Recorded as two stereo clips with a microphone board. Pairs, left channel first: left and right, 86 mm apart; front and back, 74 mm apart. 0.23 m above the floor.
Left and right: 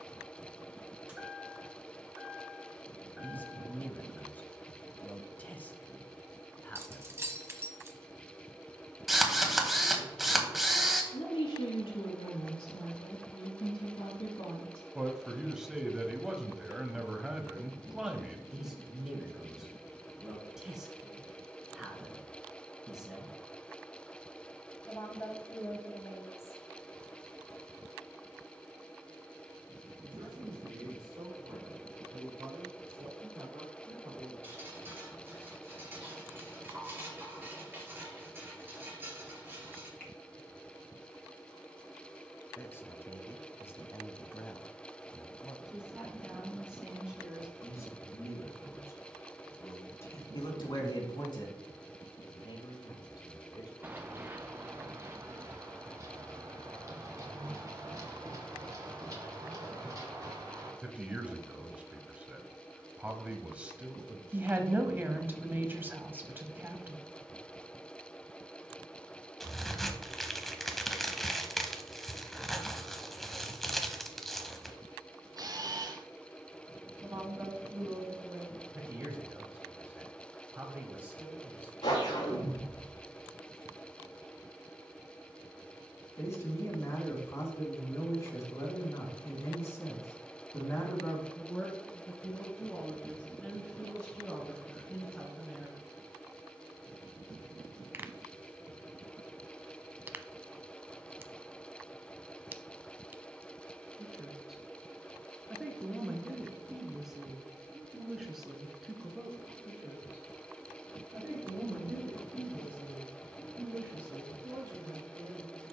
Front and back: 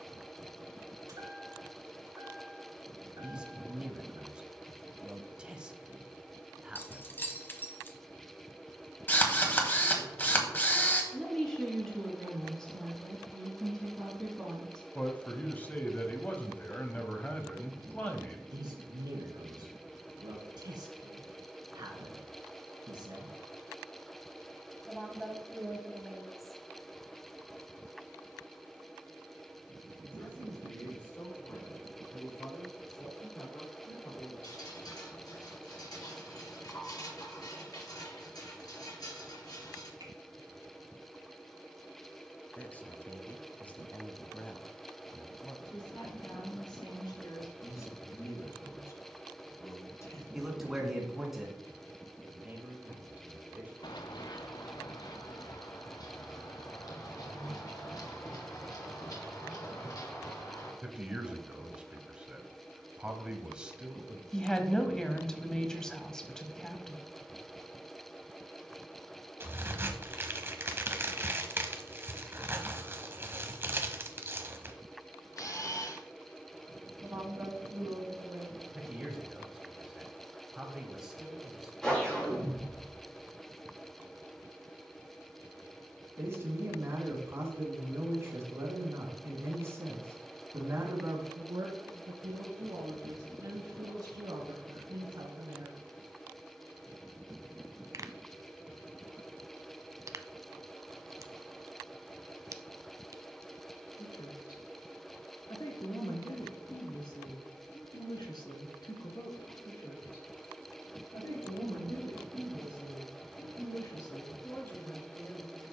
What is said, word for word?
These miracles grotesquely happen. Let me show you to a room, Starlight, where you can take off your bonnet. But for you to say that he wasn't there and never had been, blimey. These miracles grotesquely happen. Giselle. Tamam, yorumlarımız. Dressing created stone bread, with butter, salt and pepper, and a couple of Excellent, baby. It's the end of the bread. We sat down in the same chairs. These miracles grotesque. He looked to where he had pointed. Angry face. Fifty years ago, the speaker said, poverty was still a... He had no errand to the major's house or to the captain. Fifty years ago, the speaker said, poverty was still a disgrace. It is to me a matter of positively no interest, whether or not, in any sense, the matter of our work of the field zoologist and field geographer in South America. Approved. I think the woman ate it previously, deliciously, to provoke approved. I think the woman did it heedlessly, deliciously, towards her head,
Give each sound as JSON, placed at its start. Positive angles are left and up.
{"t": 1.1, "sound": "a chime", "azimuth_deg": -165, "distance_m": 3.0}
{"t": 3.2, "sound": "a man speaking", "azimuth_deg": 125, "distance_m": 1.0}
{"t": 6.8, "sound": "keys jangling", "azimuth_deg": -45, "distance_m": 1.2}
{"t": 9.1, "sound": "a drill", "azimuth_deg": -5, "distance_m": 1.6}
{"t": 11.1, "sound": "a woman speaking", "azimuth_deg": 85, "distance_m": 4.5}
{"t": 14.9, "sound": "a man speaking", "azimuth_deg": -15, "distance_m": 1.0}
{"t": 18.5, "sound": "a man speaking", "azimuth_deg": -175, "distance_m": 2.5}
{"t": 24.9, "sound": "a woman speaking", "azimuth_deg": 85, "distance_m": 1.5}
{"t": 30.0, "sound": "a man speaking", "azimuth_deg": -50, "distance_m": 4.0}
{"t": 34.4, "sound": "dripping", "azimuth_deg": -25, "distance_m": 4.5}
{"t": 40.0, "sound": "a finger snap", "azimuth_deg": 170, "distance_m": 3.5}
{"t": 42.6, "sound": "a man speaking", "azimuth_deg": 50, "distance_m": 1.1}
{"t": 45.6, "sound": "a woman speaking", "azimuth_deg": -10, "distance_m": 4.5}
{"t": 47.6, "sound": "a man speaking", "azimuth_deg": 40, "distance_m": 2.5}
{"t": 50.3, "sound": "a man speaking", "azimuth_deg": 95, "distance_m": 3.0}
{"t": 52.2, "sound": "a man speaking", "azimuth_deg": 115, "distance_m": 4.5}
{"t": 53.8, "sound": "running footsteps", "azimuth_deg": -20, "distance_m": 1.0}
{"t": 60.8, "sound": "a man speaking", "azimuth_deg": -135, "distance_m": 1.0}
{"t": 64.3, "sound": "a woman speaking", "azimuth_deg": -70, "distance_m": 1.0}
{"t": 69.4, "sound": "a crack", "azimuth_deg": 175, "distance_m": 1.0}
{"t": 75.4, "sound": "a camera shutter", "azimuth_deg": -45, "distance_m": 1.1}
{"t": 77.0, "sound": "a woman speaking", "azimuth_deg": -140, "distance_m": 2.0}
{"t": 78.8, "sound": "a man speaking", "azimuth_deg": -110, "distance_m": 1.2}
{"t": 81.8, "sound": "a whoosh", "azimuth_deg": 80, "distance_m": 4.5}
{"t": 86.2, "sound": "a man speaking", "azimuth_deg": 135, "distance_m": 2.5}
{"t": 91.3, "sound": "a woman speaking", "azimuth_deg": 165, "distance_m": 2.5}
{"t": 97.9, "sound": "a pop", "azimuth_deg": -150, "distance_m": 0.6}
{"t": 104.0, "sound": "a woman speaking", "azimuth_deg": -5, "distance_m": 2.5}
{"t": 109.6, "sound": "a woman speaking", "azimuth_deg": -20, "distance_m": 5.0}
{"t": 114.4, "sound": "a woman speaking", "azimuth_deg": -55, "distance_m": 3.0}